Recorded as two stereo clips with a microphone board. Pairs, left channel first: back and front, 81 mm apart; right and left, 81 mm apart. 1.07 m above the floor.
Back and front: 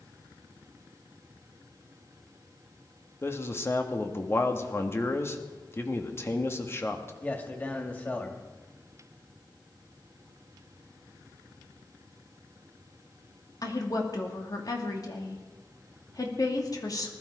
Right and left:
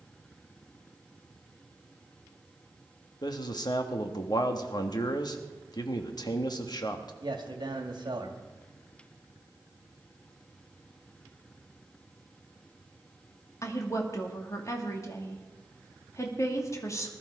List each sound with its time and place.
3.2 s a man speaking: 120° right, 1.5 m
7.2 s a man speaking: 110° left, 2 m
13.6 s a woman speaking: 140° right, 2.5 m